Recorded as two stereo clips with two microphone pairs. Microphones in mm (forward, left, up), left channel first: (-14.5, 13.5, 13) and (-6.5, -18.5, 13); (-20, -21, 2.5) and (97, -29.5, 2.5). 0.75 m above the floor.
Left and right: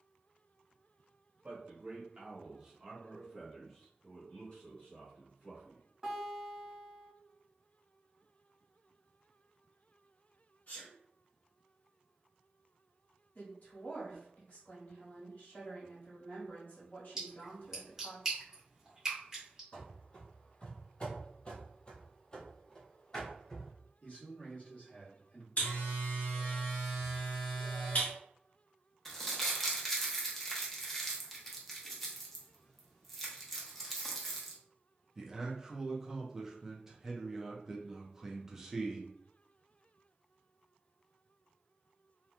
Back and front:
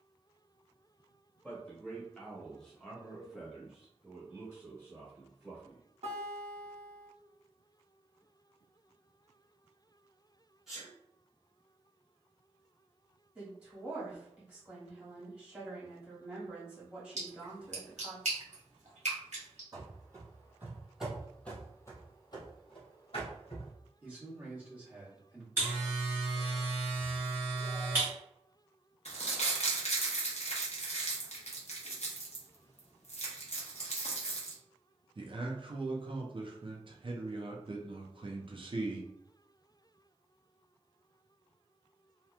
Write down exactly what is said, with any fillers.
But the great owl's armor of feathers, though it looks so soft and fluffy, The dwarf, exclaimed Helen, shuddering at the remembrance of what she'd gone through at the cock. He soon raised his head and... The actual accomplishment Henriot did not claim to see.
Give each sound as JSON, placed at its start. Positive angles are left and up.
{"t": 1.4, "sound": "a man speaking", "azimuth_deg": -105, "distance_m": 1.4}
{"t": 6.0, "sound": "a guitar", "azimuth_deg": 0, "distance_m": 1.5}
{"t": 10.7, "sound": "a sneeze", "azimuth_deg": 80, "distance_m": 0.8}
{"t": 13.3, "sound": "a woman speaking", "azimuth_deg": 70, "distance_m": 1.7}
{"t": 17.2, "sound": "a splash", "azimuth_deg": 0, "distance_m": 1.4}
{"t": 19.7, "sound": "running footsteps", "azimuth_deg": 45, "distance_m": 1.3}
{"t": 24.0, "sound": "a man speaking", "azimuth_deg": 65, "distance_m": 1.3}
{"t": 25.6, "sound": "a buzzer", "azimuth_deg": 65, "distance_m": 1.7}
{"t": 29.1, "sound": "crumpling", "azimuth_deg": -175, "distance_m": 0.7}
{"t": 35.1, "sound": "a man speaking", "azimuth_deg": -5, "distance_m": 0.7}